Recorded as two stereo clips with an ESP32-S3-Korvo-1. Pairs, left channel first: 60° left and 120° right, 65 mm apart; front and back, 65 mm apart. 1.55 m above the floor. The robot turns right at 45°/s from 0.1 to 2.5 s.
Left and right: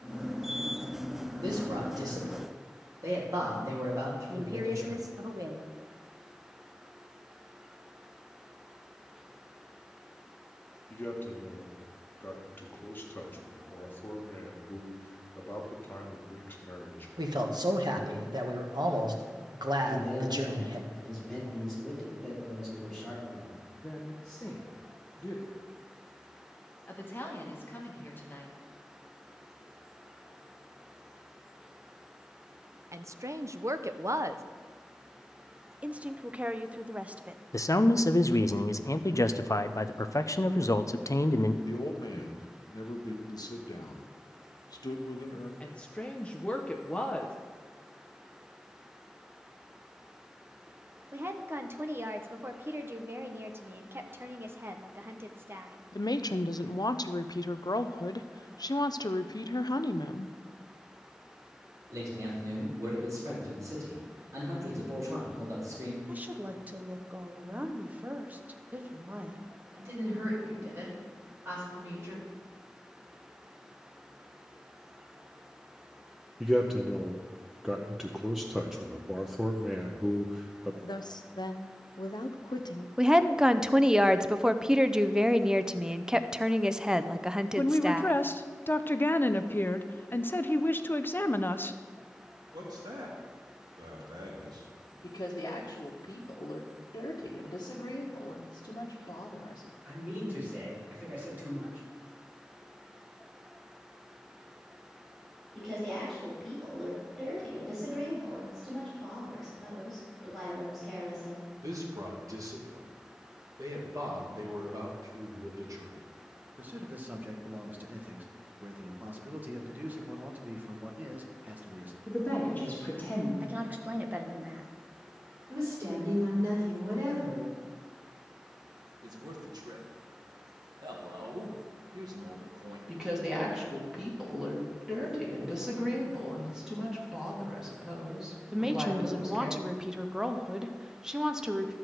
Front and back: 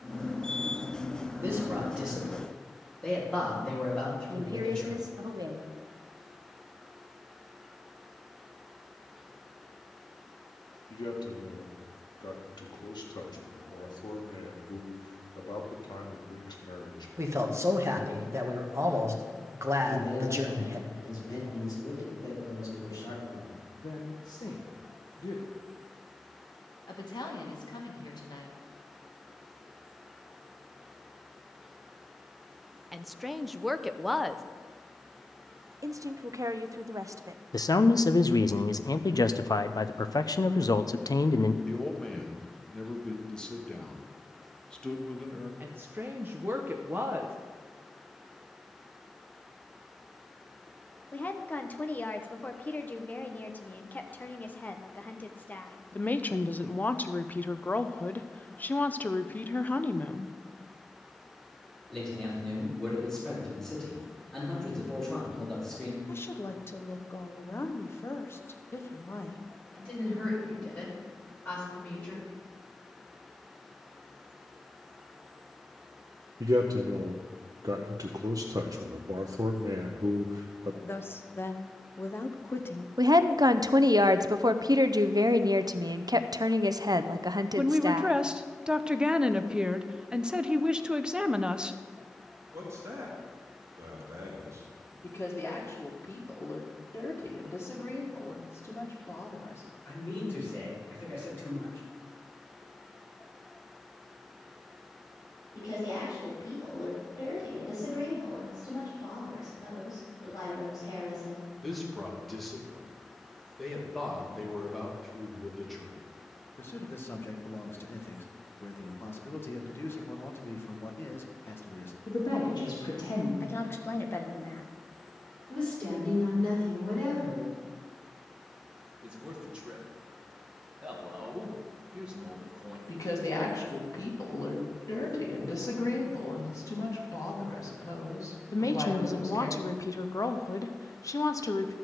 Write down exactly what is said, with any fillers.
This brought discipline. They had thought they were about communication. Okay. You got to got to close touch with our four men who, about the time of Luke's marriage. We felt so happy that we were almost glad the journey had Then sing. Good. A battalion is coming here tonight. And strange work it was. Instinct will carry you through the rest of it. The soundness of his reasoning is amply justified by the perfection of results obtained in the... The old man, never bidden to sit down, stood with an earth... And strange work it was. We hadn't gone twenty yards before Peter drew very near to me and kept turning his head like a hunted stag. The matron doesn't want to repeat her girlhood. She wants to repeat her honeymoon. Late in the afternoon, word was spread through the city, and hundreds of Voltron held up the screen. I should like to look all around first, if you like. It didn't hurt you, did it? Asked the major. You got to know, got into close touch with a Barthorpe man who... Uh, Thus, then, without quitting... We hadn't gone twenty yards before Peter drew very near to me and kept turning his head like a hunted when stag. When we were dressed, Doctor Gannon appeared and said he wished to examine us. What's that? Well, that is... Because the actual people were dirty and disagreeable. It's too much to bother us. I mean to say, I think I said too much. Because the actual people were dirty and disagreeable. It's too much to bother us, fellows, replied Rose carelessly. This brought discipline. They had thought they were about through with the tree. The pursuit of this subject belongs to ethics, where the impossibility of producing what ought to be from what is has to be reasoned. But that is just pretend. I can't explain it better than that. We're standing on nothing whatever. It's worth a trip. Hello. Here's an old coin. Because the actual people are dirty and disagreeable, and it's too much bother, I suppose. The matron doesn't want to repeat her girlhood. She wants to repeat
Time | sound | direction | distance
1.4 | a man speaking | 130° right | 3 m
4.3 | a woman speaking | 155° right | 1.3 m
10.9 | a man speaking | 5° right | 1.8 m
17.2 | a man speaking | 130° right | 1.4 m
19.9 | a man speaking | 35° right | 4 m
23.8 | a man speaking | 15° right | 1.3 m
26.9 | a woman speaking | straight ahead | 1.6 m
32.9 | a woman speaking | 90° right | 0.5 m
35.8 | a woman speaking | 170° left | 0.5 m
37.5 | a man speaking | 20° left | 0.5 m
41.6 | a man speaking | 80° left | 1.2 m
45.6 | a woman speaking | 125° left | 0.7 m
51.1 | a woman speaking | 65° right | 0.9 m
55.9 | a woman speaking | 65° left | 0.5 m
61.9 | a man speaking | 80° right | 4 m
66.1 | a woman speaking | 55° right | 0.9 m
69.7 | a woman speaking | 65° right | 5.5 m
76.4 | a man speaking | 155° left | 0.7 m
80.8 | a woman speaking | 55° left | 0.8 m
83.0 | a woman speaking | 155° left | 0.5 m
87.6 | a woman speaking | 105° left | 0.5 m
92.5 | a man speaking | 130° right | 2.5 m
95.0 | a woman speaking | 55° left | 1.4 m
99.8 | a man speaking | 55° right | 4.5 m
105.5 | a woman speaking | 35° right | 5 m
111.6 | a man speaking | 90° right | 2.5 m
116.6 | a man speaking | 55° right | 1.3 m
122.1 | a woman speaking | 5° right | 2.0 m
123.4 | a woman speaking | 55° right | 1.3 m
125.5 | a woman speaking | 70° right | 5.5 m
129.0 | a man speaking | 105° right | 2 m
132.9 | a woman speaking | 40° right | 2.5 m
138.5 | a woman speaking | 40° right | 0.7 m